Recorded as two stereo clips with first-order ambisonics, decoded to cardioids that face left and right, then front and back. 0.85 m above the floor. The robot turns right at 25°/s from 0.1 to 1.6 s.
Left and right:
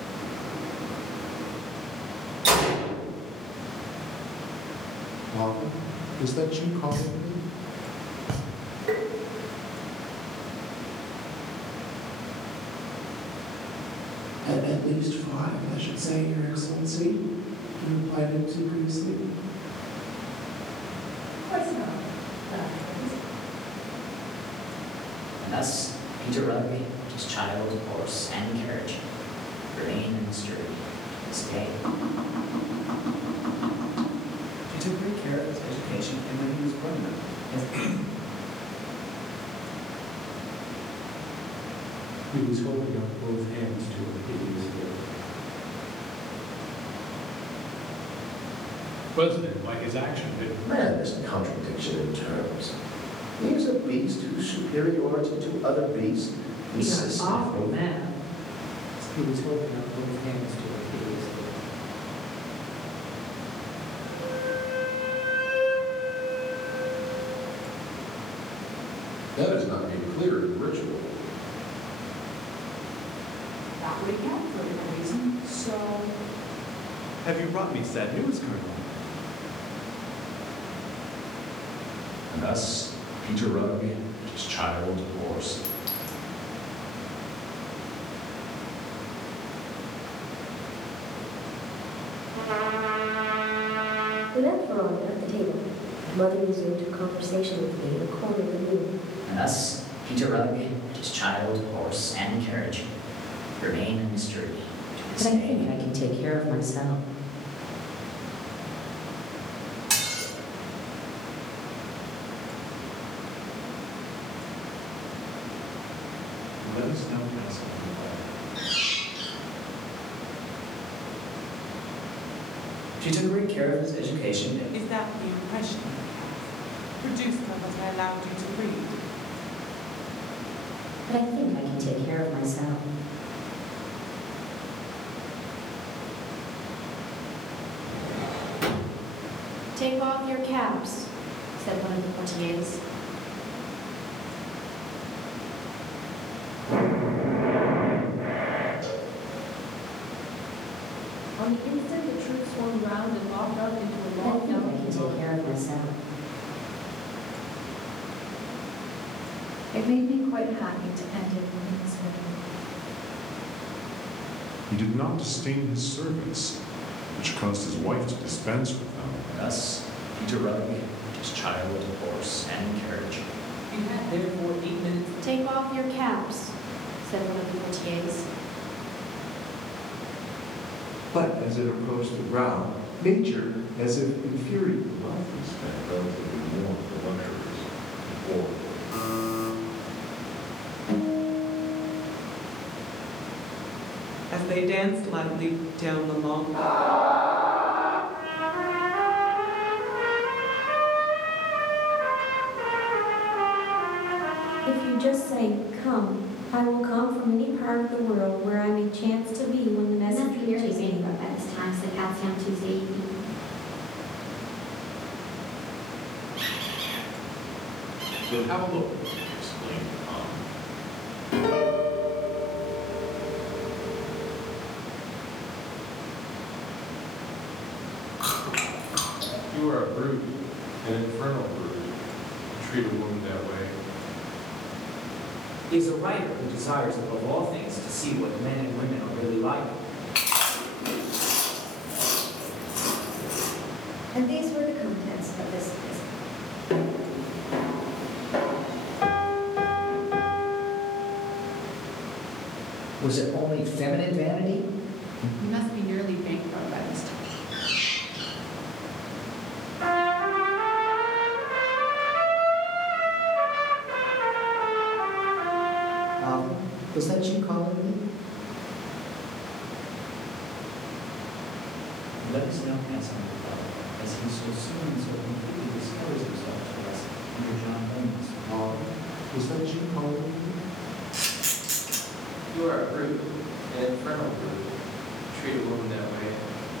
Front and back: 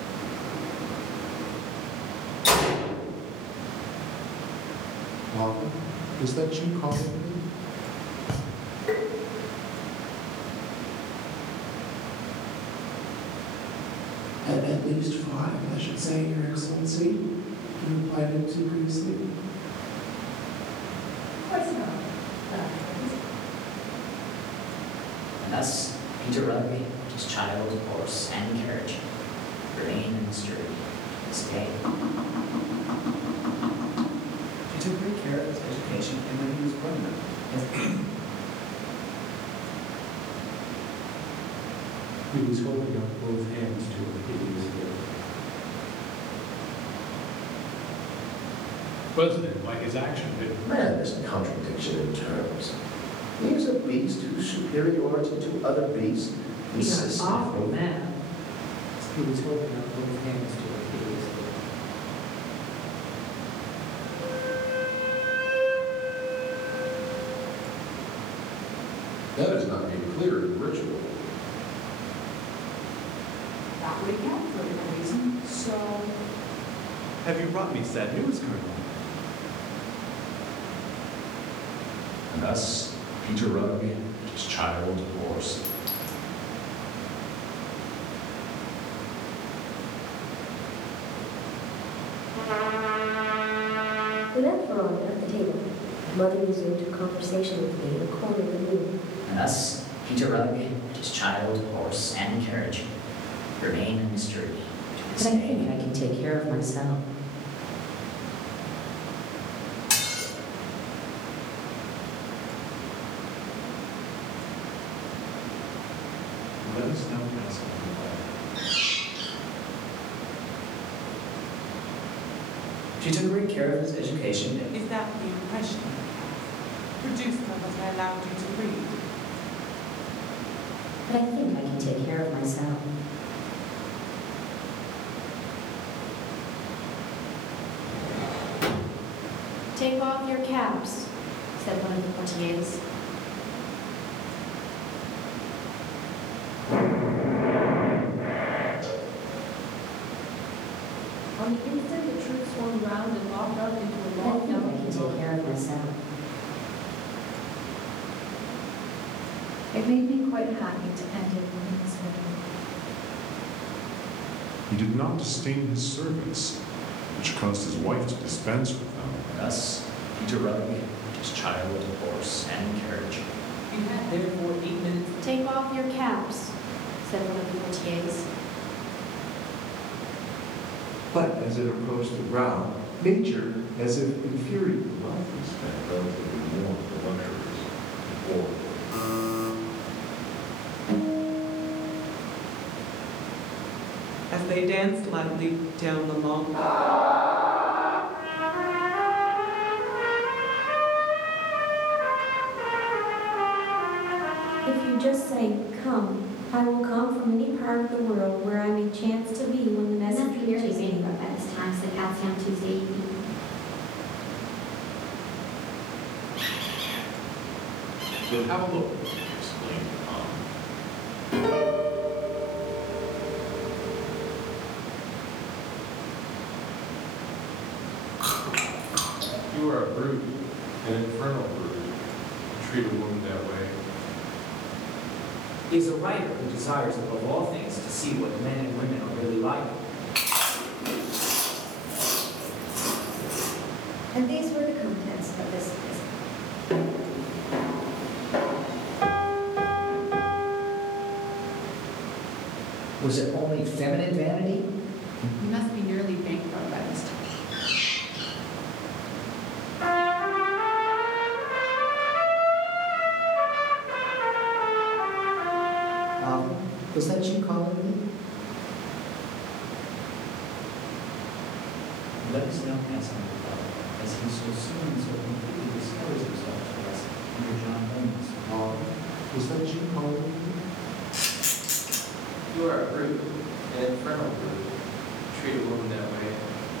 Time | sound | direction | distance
2.5 | a gunshot | 55° right | 2.0 m
5.3 | a man speaking | 135° left | 0.6 m
6.9 | a pop | 70° right | 0.5 m
8.9 | tapping | 85° right | 1.0 m
14.4 | a woman speaking | 60° right | 1.2 m
21.2 | a woman speaking | 5° left | 1.6 m
25.4 | a man speaking | 15° left | 1.2 m
31.8 | tapping | 35° right | 1.5 m
34.7 | a man speaking | 145° left | 0.9 m
37.7 | throat clearing | straight behind | 0.9 m
42.3 | a man speaking | straight behind | 1.2 m
49.2 | a man speaking | 50° right | 1.0 m
50.6 | a man speaking | 15° left | 1.2 m
56.8 | a woman speaking | 60° right | 1.0 m
59.1 | a man speaking | 35° left | 0.8 m
64.0 | a flute | straight behind | 0.9 m
69.4 | a man speaking | 50° left | 1.4 m
73.8 | a woman speaking | 30° right | 1.5 m
77.2 | a man speaking | 135° left | 0.5 m
82.3 | a man speaking | 165° right | 1.4 m
85.6 | a clink | 45° left | 0.9 m
92.3 | a trumpet | 125° right | 0.6 m
94.3 | a woman speaking | 45° right | 0.9 m
99.3 | a man speaking | 20° right | 1.4 m
105.2 | a woman speaking | 95° left | 0.6 m
109.9 | dishes clattering | 20° right | 1.9 m
116.6 | a man speaking | 60° right | 1.7 m
118.5 | a squeak | 175° left | 1.2 m
123.0 | a man speaking | 130° right | 1.1 m
124.7 | a woman speaking | 80° left | 0.5 m
131.1 | a woman speaking | 30° right | 0.9 m
137.8 | a drawer | 15° right | 1.6 m
139.8 | a woman speaking | 35° right | 0.7 m
146.7 | breathing | 40° right | 1.7 m
148.8 | a cowbell | 80° right | 1.5 m
151.4 | a woman speaking | 85° left | 0.5 m
154.2 | a woman speaking | 115° right | 1.0 m
159.7 | a woman speaking | 140° left | 0.7 m
164.7 | a man speaking | 175° right | 0.5 m
169.3 | a man speaking | 140° right | 0.6 m
173.7 | a man speaking | 35° right | 1.0 m
175.2 | a woman speaking | 110° right | 0.7 m
181.1 | a man speaking | 110° left | 1.3 m
184.8 | a man speaking | 20° left | 1.4 m
188.9 | a buzzer | 40° left | 1.1 m
190.9 | a guitar | 145° left | 0.6 m
194.3 | a woman speaking | straight behind | 0.6 m
196.5 | a scream | 155° right | 1.2 m
198.1 | a trumpet | 80° right | 1.4 m
204.7 | a woman speaking | 110° left | 0.9 m
210.1 | a woman speaking | 20° left | 1.4 m
216.4 | a squeak | 105° right | 1.1 m
218.3 | a man speaking | straight behind | 0.9 m
221.3 | a piano | 80° left | 0.7 m
228.2 | chewing | 155° left | 0.9 m
229.5 | a man speaking | 145° left | 0.8 m
235.7 | a man speaking | 40° right | 2.0 m
240.2 | chewing | 85° left | 1.3 m
244.1 | a woman speaking | straight behind | 1.1 m
246.7 | footsteps | 100° left | 1.0 m
249.0 | a piano | 145° left | 0.8 m
253.0 | a man speaking | 105° left | 0.5 m
255.4 | a woman speaking | 70° right | 0.7 m
257.2 | a squeak | 5° right | 1.8 m
259.8 | a trumpet | 80° right | 1.9 m
266.2 | a man speaking | 140° right | 0.9 m
272.2 | a man speaking | 90° right | 1.6 m
278.5 | a man speaking | 175° left | 1.0 m
281.1 | a camera shutter | 25° right | 1.1 m
282.5 | a man speaking | 160° right | 1.0 m